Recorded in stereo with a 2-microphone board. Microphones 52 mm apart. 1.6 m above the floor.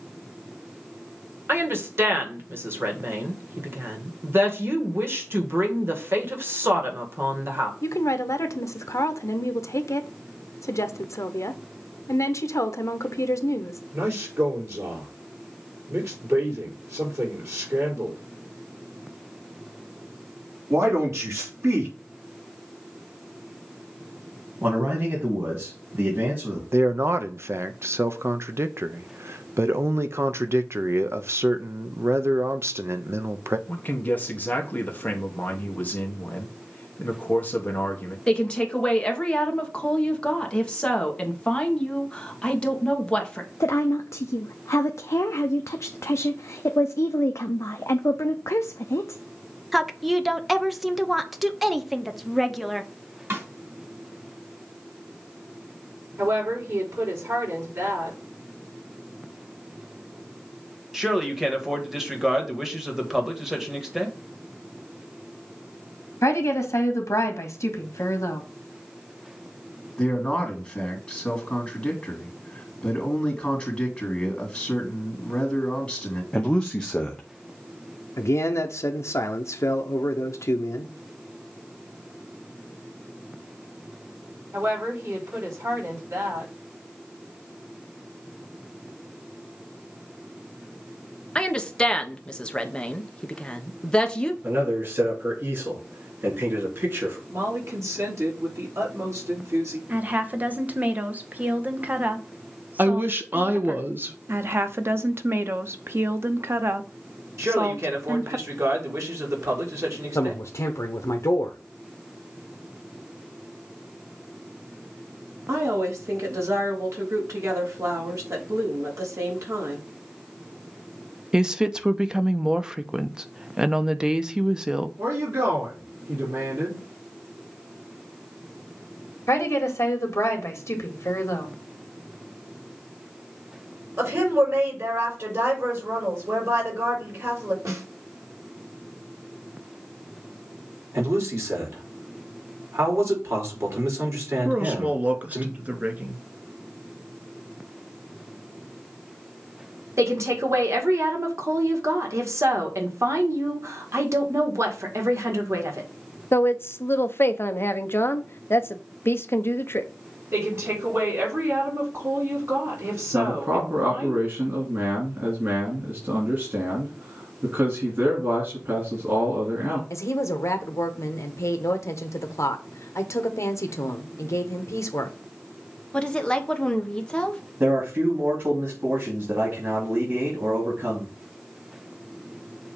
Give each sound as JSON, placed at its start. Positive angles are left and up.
{"t": 1.5, "sound": "a woman speaking", "side_deg": -50, "distance_m": 1.7}
{"t": 7.8, "sound": "a woman speaking", "side_deg": 85, "distance_m": 0.9}
{"t": 13.9, "sound": "a man speaking", "side_deg": -75, "distance_m": 4.0}
{"t": 20.7, "sound": "a man speaking", "side_deg": -80, "distance_m": 2.5}
{"t": 24.6, "sound": "a man speaking", "side_deg": -45, "distance_m": 2.5}
{"t": 26.7, "sound": "a man speaking", "side_deg": -60, "distance_m": 0.7}
{"t": 33.7, "sound": "a man speaking", "side_deg": 30, "distance_m": 1.3}
{"t": 38.3, "sound": "a woman speaking", "side_deg": 20, "distance_m": 1.5}
{"t": 43.6, "sound": "a woman speaking", "side_deg": 70, "distance_m": 0.6}
{"t": 49.7, "sound": "a woman speaking", "side_deg": -5, "distance_m": 0.8}
{"t": 53.3, "sound": "a snare drum", "side_deg": -55, "distance_m": 3.5}
{"t": 56.2, "sound": "a woman speaking", "side_deg": -70, "distance_m": 4.0}
{"t": 60.9, "sound": "a man speaking", "side_deg": -10, "distance_m": 1.8}
{"t": 66.2, "sound": "a woman speaking", "side_deg": 75, "distance_m": 1.9}
{"t": 70.0, "sound": "a man speaking", "side_deg": 20, "distance_m": 3.0}
{"t": 76.3, "sound": "a man speaking", "side_deg": 15, "distance_m": 0.9}
{"t": 78.2, "sound": "a man speaking", "side_deg": 75, "distance_m": 0.7}
{"t": 84.5, "sound": "a woman speaking", "side_deg": -80, "distance_m": 4.0}
{"t": 91.3, "sound": "a woman speaking", "side_deg": 20, "distance_m": 1.0}
{"t": 94.4, "sound": "a man speaking", "side_deg": -50, "distance_m": 3.5}
{"t": 97.3, "sound": "a woman speaking", "side_deg": -75, "distance_m": 3.0}
{"t": 99.9, "sound": "a woman speaking", "side_deg": -35, "distance_m": 1.2}
{"t": 102.8, "sound": "a woman speaking", "side_deg": -45, "distance_m": 0.9}
{"t": 104.3, "sound": "a woman speaking", "side_deg": -55, "distance_m": 0.8}
{"t": 107.4, "sound": "a man speaking", "side_deg": -70, "distance_m": 2.5}
{"t": 110.2, "sound": "a man speaking", "side_deg": 80, "distance_m": 0.7}
{"t": 115.5, "sound": "a woman speaking", "side_deg": -75, "distance_m": 3.0}
{"t": 121.3, "sound": "a woman speaking", "side_deg": -15, "distance_m": 0.5}
{"t": 125.0, "sound": "a man speaking", "side_deg": -70, "distance_m": 3.5}
{"t": 129.3, "sound": "a woman speaking", "side_deg": 65, "distance_m": 2.0}
{"t": 134.0, "sound": "a woman speaking", "side_deg": -65, "distance_m": 4.5}
{"t": 137.7, "sound": "a snare drum", "side_deg": -80, "distance_m": 3.0}
{"t": 140.9, "sound": "a man speaking", "side_deg": -70, "distance_m": 3.5}
{"t": 144.4, "sound": "a man speaking", "side_deg": -35, "distance_m": 2.0}
{"t": 150.0, "sound": "a woman speaking", "side_deg": -70, "distance_m": 1.8}
{"t": 156.3, "sound": "a woman speaking", "side_deg": 50, "distance_m": 0.8}
{"t": 160.3, "sound": "a woman speaking", "side_deg": -65, "distance_m": 4.0}
{"t": 163.1, "sound": "a man speaking", "side_deg": -45, "distance_m": 2.5}
{"t": 169.9, "sound": "a woman speaking", "side_deg": 75, "distance_m": 1.2}
{"t": 175.9, "sound": "a woman speaking", "side_deg": 20, "distance_m": 1.1}
{"t": 177.6, "sound": "a man speaking", "side_deg": -50, "distance_m": 3.0}